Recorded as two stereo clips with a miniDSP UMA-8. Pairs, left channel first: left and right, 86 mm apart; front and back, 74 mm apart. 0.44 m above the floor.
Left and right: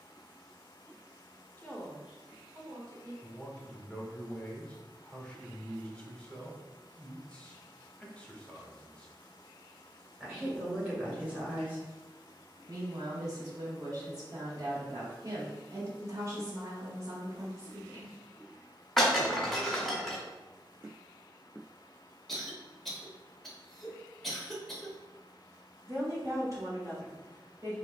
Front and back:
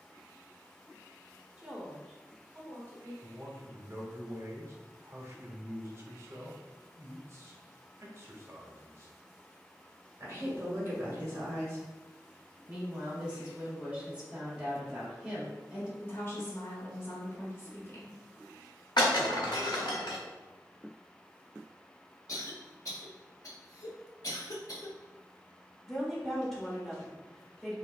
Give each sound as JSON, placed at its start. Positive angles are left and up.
{"t": 1.6, "sound": "a woman speaking", "azimuth_deg": 115, "distance_m": 0.8}
{"t": 3.2, "sound": "a man speaking", "azimuth_deg": 160, "distance_m": 0.9}
{"t": 10.2, "sound": "a woman speaking", "azimuth_deg": -145, "distance_m": 1.5}
{"t": 12.7, "sound": "a woman speaking", "azimuth_deg": -110, "distance_m": 1.6}
{"t": 16.0, "sound": "a woman speaking", "azimuth_deg": -50, "distance_m": 1.1}
{"t": 19.0, "sound": "breaking glass", "azimuth_deg": 5, "distance_m": 1.6}
{"t": 22.3, "sound": "a cough", "azimuth_deg": 5, "distance_m": 1.2}
{"t": 25.9, "sound": "a woman speaking", "azimuth_deg": -85, "distance_m": 1.4}